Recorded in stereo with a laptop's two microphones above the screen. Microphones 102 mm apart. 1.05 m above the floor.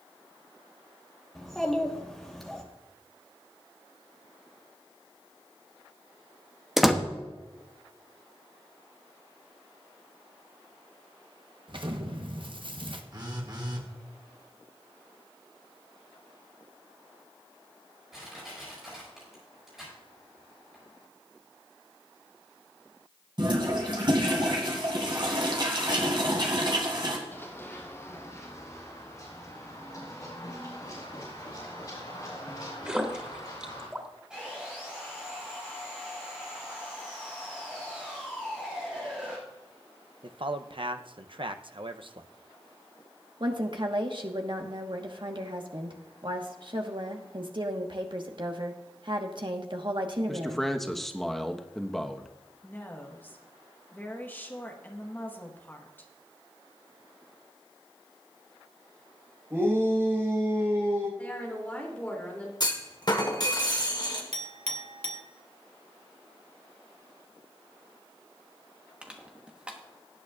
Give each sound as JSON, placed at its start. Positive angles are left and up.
{"t": 1.4, "sound": "a child speaking", "side_deg": 0, "distance_m": 1.3}
{"t": 6.8, "sound": "a door slam", "side_deg": -5, "distance_m": 0.8}
{"t": 11.7, "sound": "an explosion", "side_deg": -55, "distance_m": 1.0}
{"t": 13.1, "sound": "a phone buzzing", "side_deg": -40, "distance_m": 1.8}
{"t": 18.1, "sound": "crushing", "side_deg": -5, "distance_m": 6.0}
{"t": 23.4, "sound": "a toilet flushing", "side_deg": -45, "distance_m": 1.9}
{"t": 27.3, "sound": "running footsteps", "side_deg": 20, "distance_m": 2.0}
{"t": 32.9, "sound": "a splash", "side_deg": -10, "distance_m": 1.9}
{"t": 34.3, "sound": "sawing", "side_deg": -5, "distance_m": 5.5}
{"t": 40.2, "sound": "a man speaking", "side_deg": -55, "distance_m": 0.6}
{"t": 43.4, "sound": "a woman speaking", "side_deg": -50, "distance_m": 1.2}
{"t": 50.3, "sound": "a man speaking", "side_deg": 5, "distance_m": 1.1}
{"t": 52.6, "sound": "a woman speaking", "side_deg": 15, "distance_m": 1.3}
{"t": 59.5, "sound": "a shout", "side_deg": -25, "distance_m": 4.0}
{"t": 61.2, "sound": "a woman speaking", "side_deg": 10, "distance_m": 2.5}
{"t": 62.6, "sound": "a clunk", "side_deg": 45, "distance_m": 1.2}
{"t": 64.3, "sound": "a clink", "side_deg": -80, "distance_m": 1.3}
{"t": 69.0, "sound": "crushing", "side_deg": -10, "distance_m": 1.1}